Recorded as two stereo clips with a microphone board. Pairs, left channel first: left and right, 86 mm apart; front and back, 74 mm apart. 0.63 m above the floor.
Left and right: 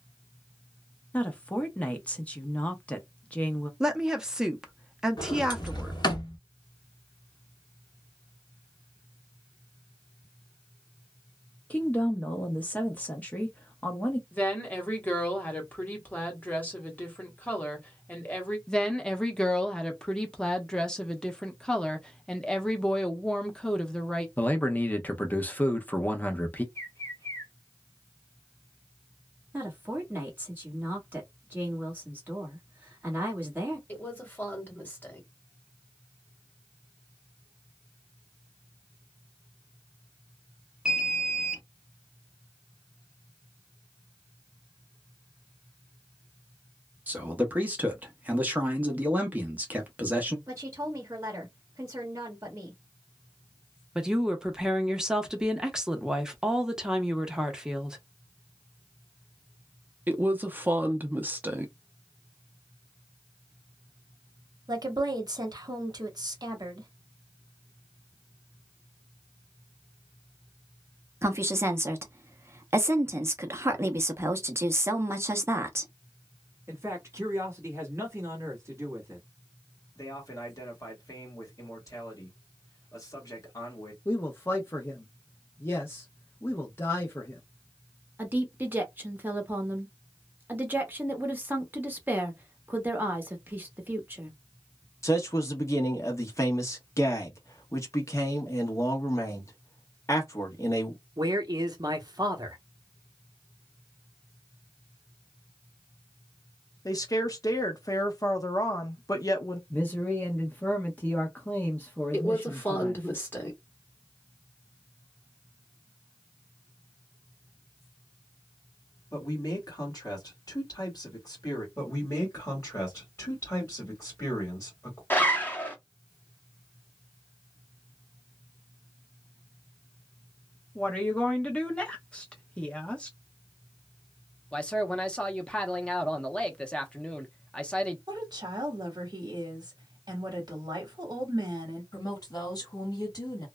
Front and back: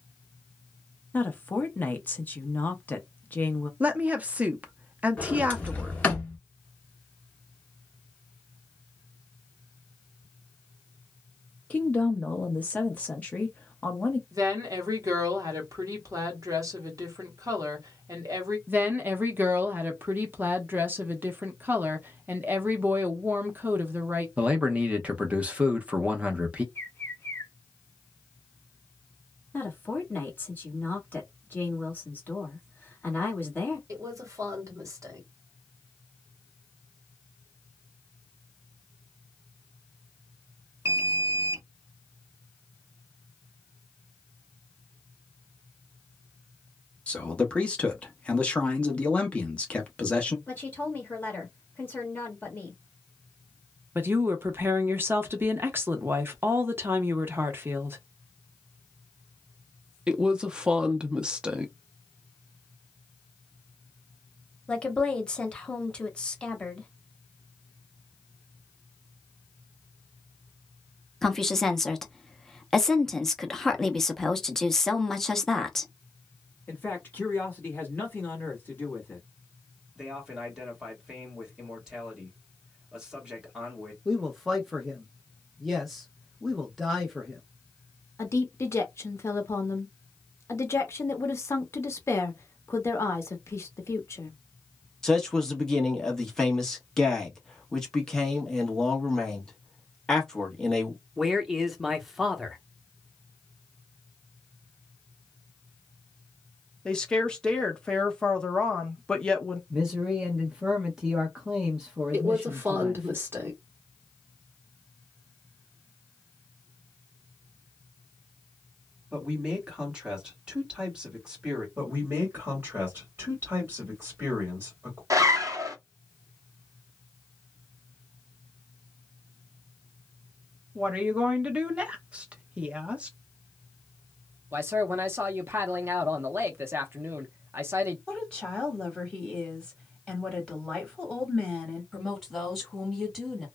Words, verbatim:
Not a fortnight since you knocked at Jane Wil- Let me have soup and tea afterward. King Domhnall in the seventh century, on one... Then every girl had a pretty plaid dress of a different color, and every... Then every girl had a pretty plaid dress of a different color, and every boy a warm coat of the right... The labor needed to produce food for one hundred people. Not a fortnight since you knocked at Jane Wilson's door, and I was there. It was a fond mistake. So the priesthood and the shrines of the Olympians kept possession. But she told me her letter concerned none but me. But you were preparing yourself to be an excellent wife all the time you were at Hartfield. It was a fond mistake. Like a blade sent home to its scabbard. Confucius answered, "A sentence could hardly be supposed to do so much as that." In fact, curiosity has nothing on earth to do with it. They often identified fame with immortality, a subject on which... We will fight for him. Yes, we will die for him. A deep dejection fell upon them, a dejection that would have sunk to despair could their eyes have pierced the future. Such was the beginning of the famous gag, which became and long remained, afterward in a... Where is my father? They scarce dared fare farther on, but yet when... Misery and infirmity are claims for admission. It was a fond mistake. But we may contrast two types of experience. But we may contrast two types of experience. What are you going to do next? He asked. Why, sir, when I saw you paddling out on the lake this afternoon, I sighted... What a child lover he is, and what a delightful old man, and promote those whom you do know.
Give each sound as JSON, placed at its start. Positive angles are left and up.
{"t": 1.1, "sound": "a woman speaking", "azimuth_deg": 35, "distance_m": 0.6}
{"t": 3.8, "sound": "a woman speaking", "azimuth_deg": -160, "distance_m": 0.5}
{"t": 5.2, "sound": "a sliding door", "azimuth_deg": 70, "distance_m": 0.8}
{"t": 11.7, "sound": "a woman speaking", "azimuth_deg": 40, "distance_m": 0.6}
{"t": 14.3, "sound": "a woman speaking", "azimuth_deg": 155, "distance_m": 1.1}
{"t": 18.7, "sound": "a woman speaking", "azimuth_deg": 160, "distance_m": 0.7}
{"t": 24.4, "sound": "a man speaking", "azimuth_deg": 135, "distance_m": 0.6}
{"t": 26.8, "sound": "a bird", "azimuth_deg": 45, "distance_m": 0.9}
{"t": 29.5, "sound": "a woman speaking", "azimuth_deg": -40, "distance_m": 1.3}
{"t": 33.9, "sound": "a woman speaking", "azimuth_deg": 155, "distance_m": 1.2}
{"t": 40.9, "sound": "an alarm", "azimuth_deg": -165, "distance_m": 0.6}
{"t": 47.1, "sound": "a man speaking", "azimuth_deg": -50, "distance_m": 0.8}
{"t": 50.5, "sound": "a woman speaking", "azimuth_deg": -55, "distance_m": 1.0}
{"t": 54.0, "sound": "a woman speaking", "azimuth_deg": -165, "distance_m": 0.7}
{"t": 60.1, "sound": "a woman speaking", "azimuth_deg": -120, "distance_m": 0.5}
{"t": 64.7, "sound": "a woman speaking", "azimuth_deg": -75, "distance_m": 0.9}
{"t": 71.2, "sound": "a woman speaking", "azimuth_deg": -80, "distance_m": 0.6}
{"t": 76.7, "sound": "a man speaking", "azimuth_deg": -50, "distance_m": 1.2}
{"t": 80.0, "sound": "a man speaking", "azimuth_deg": 105, "distance_m": 1.4}
{"t": 84.0, "sound": "a man speaking", "azimuth_deg": 90, "distance_m": 0.6}
{"t": 88.2, "sound": "a woman speaking", "azimuth_deg": -30, "distance_m": 0.8}
{"t": 95.0, "sound": "a man speaking", "azimuth_deg": 75, "distance_m": 0.9}
{"t": 101.2, "sound": "a man speaking", "azimuth_deg": -95, "distance_m": 0.7}
{"t": 106.8, "sound": "a woman speaking", "azimuth_deg": 75, "distance_m": 0.7}
{"t": 109.7, "sound": "a man speaking", "azimuth_deg": 115, "distance_m": 0.7}
{"t": 112.1, "sound": "a woman speaking", "azimuth_deg": 140, "distance_m": 1.2}
{"t": 119.1, "sound": "a man speaking", "azimuth_deg": 105, "distance_m": 1.4}
{"t": 121.8, "sound": "a man speaking", "azimuth_deg": 135, "distance_m": 1.4}
{"t": 125.1, "sound": "a zipper", "azimuth_deg": 155, "distance_m": 0.6}
{"t": 130.8, "sound": "a woman speaking", "azimuth_deg": 140, "distance_m": 0.7}
{"t": 134.5, "sound": "a man speaking", "azimuth_deg": 160, "distance_m": 0.6}
{"t": 138.1, "sound": "a woman speaking", "azimuth_deg": -75, "distance_m": 1.0}
{"t": 141.9, "sound": "a woman speaking", "azimuth_deg": 90, "distance_m": 1.7}